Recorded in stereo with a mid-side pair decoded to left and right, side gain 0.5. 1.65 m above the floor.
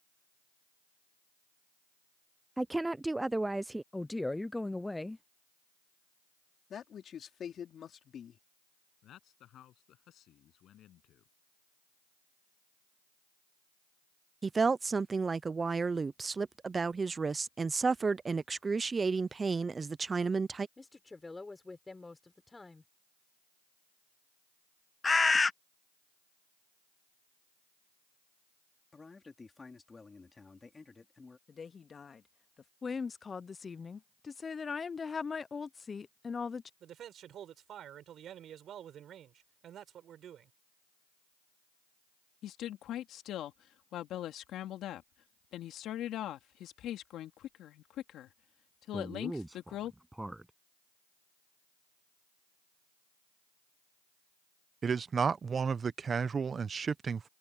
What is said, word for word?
I cannot do otherwise, he— Oh dear, are you going away? That which is fated must be. That's the house the hussies went into. He felt something like a wire loop slipped about his wrists and suffered an excruciating pain as the Chinaman tightened. Mister Travilla was with them most of the time. Arrived at the finest dwelling in the town, they entered it and were— The day he died, the Williams called this evening to say that I am to have my old seat and all the... Ch the defense should hold its fire until the enemy is well within range, and that's what we're doing. He stood quite still while Bella scrambled up. Then he started off, his pace growing quicker and quicker, till the at length the girl... apart. It is not one of the casual and shifting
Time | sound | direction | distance
2.6 | a woman speaking | 10° right | ?
3.9 | a man speaking | 10° left | ?
6.7 | a man speaking | 50° left | ?
9.0 | a man speaking | 60° left | ?
14.4 | a woman speaking | 30° right | ?
20.8 | a woman speaking | 15° left | ?
25.0 | a bird | 20° left | ?
28.9 | a man speaking | 25° left | ?
31.5 | a woman speaking | 35° left | ?
32.8 | a woman speaking | 30° left | ?
36.8 | a man speaking | 55° right | ?
42.4 | a woman speaking | 65° left | ?
48.9 | a man speaking | 10° right | ?
54.8 | a man speaking | 35° right | ?